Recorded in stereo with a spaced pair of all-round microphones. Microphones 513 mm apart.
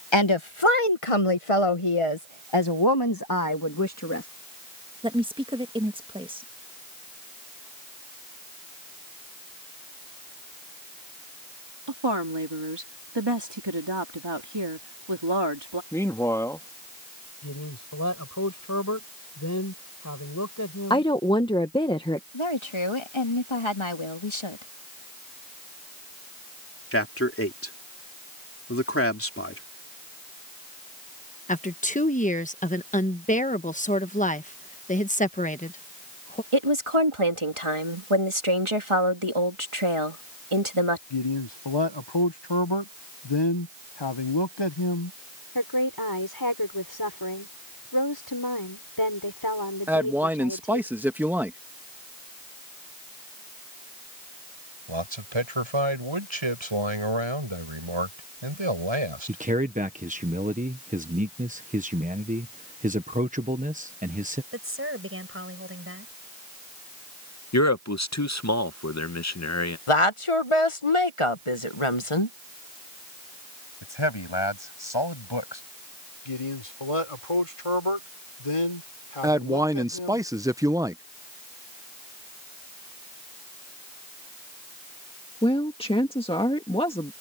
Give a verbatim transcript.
And a fine comely fellow he is, as a woman's eye would wish to rest. Let me speak of it in its place. A farm labourer's, the best he could adopt about here, with large black... Meanwhile... Gideon Spilett approached Herbert, then, having looked at him... I don't wonder a bit at her... Very true, and if I had my will, we should. Chapter eight. The Crab Spider. After two years of an unbearable sort of life, they had separated. It was corn-planting time when the stranger followed the old trail into the mud. Gideon Spilett approached Herbert, then, having looked at him... Her great eyes, haggard with suffering, rose to mine. Then they fell on the... Add wine and spices if you like. Lots of petrified wood chips lying around, I remarked, and they'll last. He carried back his humility, his meekness, his humanity, his approachableness, and his... But sir, began Polly, holding back. Europe was too small for their missionary. That's your best makeup, is it, Remsen? It's heavy, lads. Solid books. Gideon Spilett approached Herbert, then... Add wine and spices if you like. Well, chances are it was a...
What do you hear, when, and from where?
0.1 s a woman speaking: 55° left (ahead or behind); by 4.3 s 25° left (ahead or behind)
5.0 s a woman speaking: 10° right (ahead or behind)
11.9 s a woman speaking: 50° right (ahead or behind)
15.9 s a man speaking: 5° left (ahead or behind)
17.4 s a man speaking: 30° left (ahead or behind)
20.9 s a woman speaking: 10° left (ahead or behind)
22.3 s a woman speaking: 60° left (ahead or behind)
26.9 s a man speaking: 25° left (ahead or behind)
31.5 s a woman speaking: 15° left (ahead or behind)
36.5 s a woman speaking: 65° right (ahead or behind)
41.1 s a man speaking: 50° left (ahead or behind)
45.5 s a woman speaking: 40° left (ahead or behind)
49.9 s a man speaking: 5° right (ahead or behind)
54.9 s a man speaking: 60° right (ahead or behind)
59.3 s a man speaking: 15° right (ahead or behind)
64.5 s a woman speaking: 25° right (ahead or behind)
67.5 s a man speaking: 30° left (ahead or behind)
69.9 s a woman speaking: 70° left (ahead or behind)
73.8 s a man speaking: 55° left (ahead or behind)
76.2 s a man speaking: 75° left (ahead or behind)
79.2 s a man speaking: 5° right (ahead or behind)
85.4 s a woman speaking: 10° left (ahead or behind)